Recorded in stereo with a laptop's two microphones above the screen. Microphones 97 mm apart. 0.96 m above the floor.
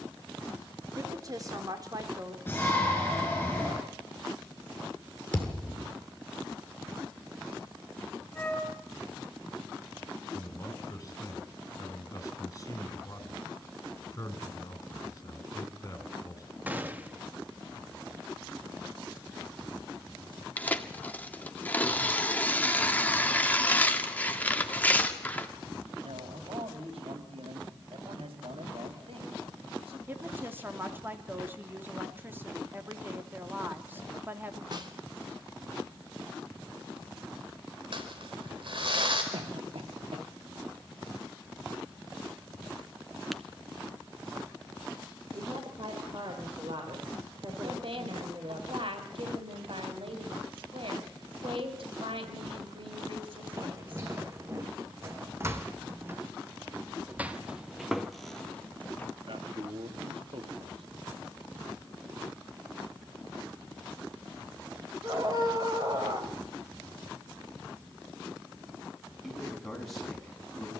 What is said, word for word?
Cricketers are much like goats. Are much like those who use electricity every day of their lives, but have We have a private car, Mister Roberts. That's an abandoned under a plaque given them by a lady in the square. Wave to client name Green Resistance. After the war, he was postmaster. Carter's sick.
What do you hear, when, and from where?
0.9 s a woman speaking: 40° right (ahead or behind), 3 m
2.5 s a shout: 20° left (ahead or behind), 8 m
5.3 s a thud: 15° left (ahead or behind), 7 m
8.3 s a flute: 20° left (ahead or behind), 8 m
10.3 s a man speaking: 35° left (ahead or behind), 4 m
16.7 s a gunshot: 20° right (ahead or behind), 1.0 m
20.6 s tearing paper: 15° left (ahead or behind), 1.8 m
26.0 s a man speaking: 90° right, 4.5 m
30.1 s a woman speaking: 20° right (ahead or behind), 2 m
34.7 s a snare drum: 50° right (ahead or behind), 3 m
37.9 s crumpling: 65° right (ahead or behind), 4 m
39.3 s a cough: 75° right (ahead or behind), 1.9 m
43.3 s tapping: centre (ahead or behind), 0.8 m
45.3 s a woman speaking: 55° right (ahead or behind), 4.5 m
47.6 s a woman speaking: 70° right (ahead or behind), 4 m
53.6 s footsteps: 30° right (ahead or behind), 3 m; by 59.1 s 20° left (ahead or behind), 1.0 m
59.3 s a man speaking: 70° right (ahead or behind), 2 m
65.0 s a scream: 45° right (ahead or behind), 6 m
69.2 s a man speaking: 5° left (ahead or behind), 8.5 m